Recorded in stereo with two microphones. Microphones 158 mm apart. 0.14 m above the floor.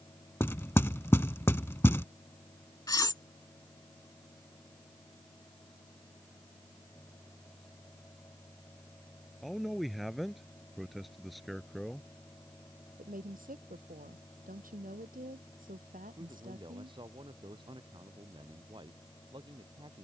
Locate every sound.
0.4 s knocking: 15° left (ahead or behind)
2.9 s cutlery clinking: 25° left (ahead or behind)
9.4 s a man speaking: centre (ahead or behind)
13.0 s a woman speaking: 65° right (ahead or behind)
16.2 s a man speaking: 30° right (ahead or behind)